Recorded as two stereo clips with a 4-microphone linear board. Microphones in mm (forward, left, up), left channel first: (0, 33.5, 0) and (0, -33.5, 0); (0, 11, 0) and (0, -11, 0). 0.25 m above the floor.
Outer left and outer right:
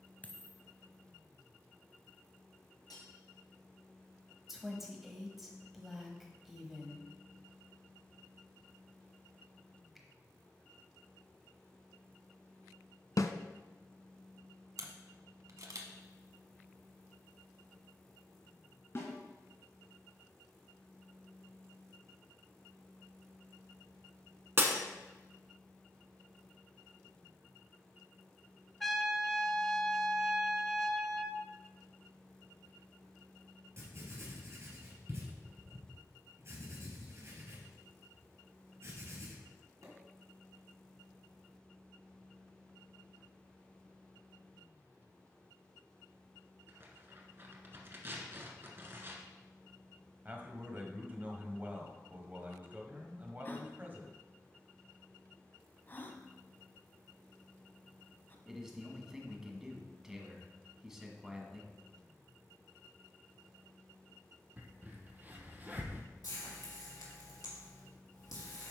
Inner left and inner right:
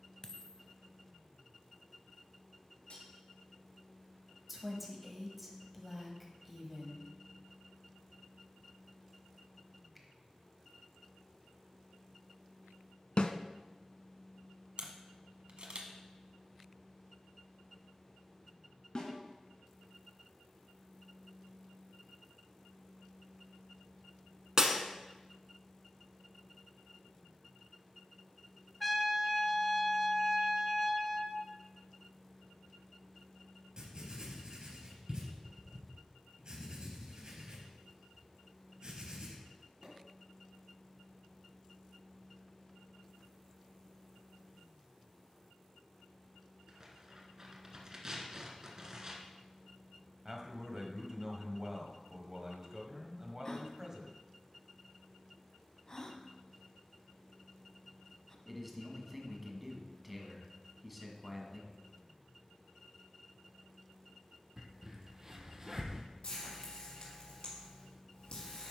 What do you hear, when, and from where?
0.2 s a dropped coin: 25° left (ahead or behind), 0.6 m
2.9 s cutlery clinking: 75° left (ahead or behind), 2 m
4.5 s a woman speaking: centre (ahead or behind), 1.6 m
9.9 s a finger snap: centre (ahead or behind), 1.1 m
13.2 s a snare drum: 55° left (ahead or behind), 0.5 m
14.8 s a camera shutter: 60° right (ahead or behind), 1.1 m
18.9 s a snare drum: 40° left (ahead or behind), 3 m
24.6 s breaking glass: 40° right (ahead or behind), 1.1 m
28.8 s a trumpet: centre (ahead or behind), 1.0 m
33.8 s writing: 45° right (ahead or behind), 3.5 m
39.8 s a pop: 55° right (ahead or behind), 2 m
46.7 s tearing paper: 40° right (ahead or behind), 1.3 m
50.2 s a man speaking: 25° right (ahead or behind), 1.3 m
53.5 s a gasp: 30° left (ahead or behind), 0.9 m
58.5 s a man speaking: 10° right (ahead or behind), 1.5 m
64.6 s a crack: 30° right (ahead or behind), 1.2 m
66.2 s frying: 70° left (ahead or behind), 3 m